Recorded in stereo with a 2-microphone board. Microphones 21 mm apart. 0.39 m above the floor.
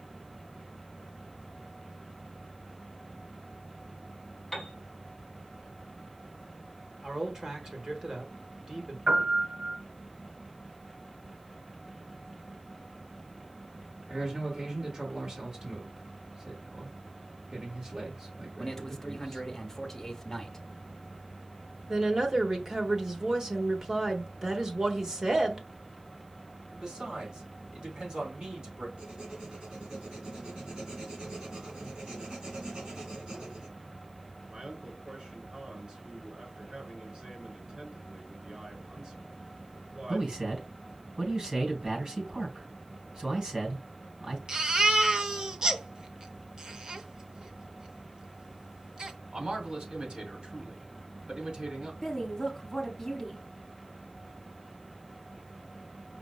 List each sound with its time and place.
4.5 s a piano: 15° left (ahead or behind), 1.5 m
7.0 s a man speaking: 25° right (ahead or behind), 1.1 m
9.1 s a piano: 50° right (ahead or behind), 4 m
14.1 s a man speaking: 25° right (ahead or behind), 1.5 m
18.6 s a man speaking: 20° left (ahead or behind), 0.8 m
21.9 s a woman speaking: 30° right (ahead or behind), 0.9 m
26.7 s a man speaking: 45° right (ahead or behind), 4 m
29.0 s writing: 45° right (ahead or behind), 2.5 m
34.5 s a man speaking: 35° right (ahead or behind), 4 m
40.1 s a man speaking: 40° right (ahead or behind), 3.5 m
44.5 s a baby crying: 40° right (ahead or behind), 0.6 m
49.3 s a man speaking: 50° right (ahead or behind), 2 m
52.0 s a woman speaking: 15° left (ahead or behind), 1.2 m